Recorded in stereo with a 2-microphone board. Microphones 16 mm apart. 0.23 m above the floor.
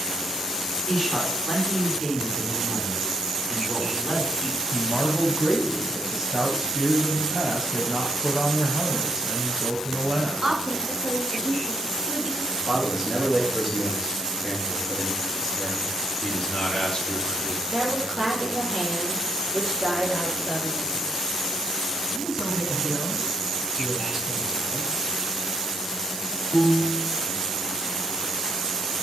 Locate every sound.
0.9 s a man speaking: 5° left (ahead or behind), 3.5 m
4.7 s a man speaking: 35° right (ahead or behind), 1.3 m
10.4 s a woman speaking: 40° right (ahead or behind), 2 m
12.5 s a man speaking: 20° right (ahead or behind), 5 m
16.2 s a man speaking: 65° left (ahead or behind), 3.5 m
17.7 s a woman speaking: 50° right (ahead or behind), 5.5 m
22.1 s a man speaking: 15° right (ahead or behind), 2 m
26.5 s a piano: 20° left (ahead or behind), 3 m